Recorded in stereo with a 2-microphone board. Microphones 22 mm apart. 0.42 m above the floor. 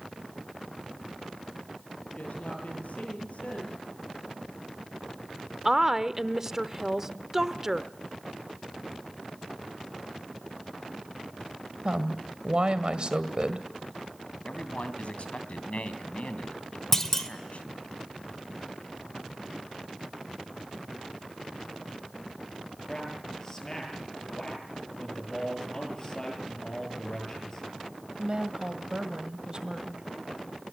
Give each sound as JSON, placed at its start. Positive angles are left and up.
{"t": 2.2, "sound": "a woman speaking", "side_deg": 85, "distance_m": 8.0}
{"t": 5.7, "sound": "a woman speaking", "side_deg": -20, "distance_m": 0.8}
{"t": 11.8, "sound": "a woman speaking", "side_deg": -45, "distance_m": 2.0}
{"t": 14.4, "sound": "a man speaking", "side_deg": 70, "distance_m": 3.0}
{"t": 16.9, "sound": "a clunk", "side_deg": 15, "distance_m": 1.9}
{"t": 22.8, "sound": "a man speaking", "side_deg": 25, "distance_m": 10.0}
{"t": 28.2, "sound": "a woman speaking", "side_deg": -35, "distance_m": 1.9}